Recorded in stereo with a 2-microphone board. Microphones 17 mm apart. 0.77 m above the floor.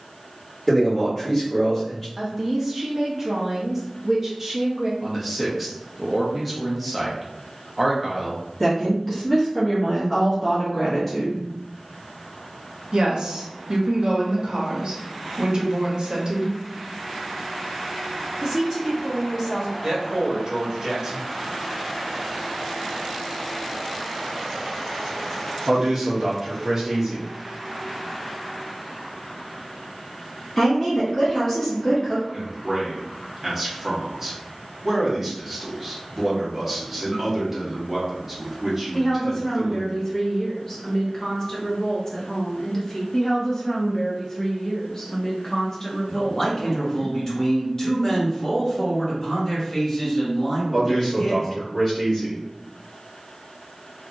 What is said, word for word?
killing about three squirrels and Of these, she made drawings, which she engraved. On the sixth, the Orkneys were in sight. Argyle. Second, dismiss from your mind all thought of gratitude. Yes, you can go in the cars, Winterbourne assented. You seem to be pulling yourself. Step forward, George Jackson. I'll do so, Doctor. Rest easy. Hang me that good houses and good cook. And brain, asked Franz. Where are these pistols, blunderbusses, and other deadly weapons with which you He held the throne barely three years, amid constant revolts at home and defeat. He held the throne barely three years, amid constant revolts. A like interval between two men fall forward upon their faces in line with I'll their do so, heads. Doctor. Rest easy.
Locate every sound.
0.7 s a man speaking: 5° left (ahead or behind), 1.4 m
2.2 s a woman speaking: 20° right (ahead or behind), 0.7 m
5.0 s a man speaking: centre (ahead or behind), 0.8 m
8.6 s a woman speaking: 15° left (ahead or behind), 0.9 m
12.9 s a woman speaking: 55° right (ahead or behind), 0.8 m
18.4 s a woman speaking: 5° left (ahead or behind), 1.7 m
19.8 s a man speaking: 30° right (ahead or behind), 1.2 m
25.7 s a man speaking: 25° right (ahead or behind), 0.8 m
30.6 s a woman speaking: 30° left (ahead or behind), 1.0 m
32.3 s a man speaking: 15° right (ahead or behind), 1.0 m
38.9 s a woman speaking: 30° left (ahead or behind), 0.9 m
43.1 s a woman speaking: 35° left (ahead or behind), 0.5 m
46.1 s a man speaking: 30° left (ahead or behind), 1.3 m
50.7 s a man speaking: 20° left (ahead or behind), 1.3 m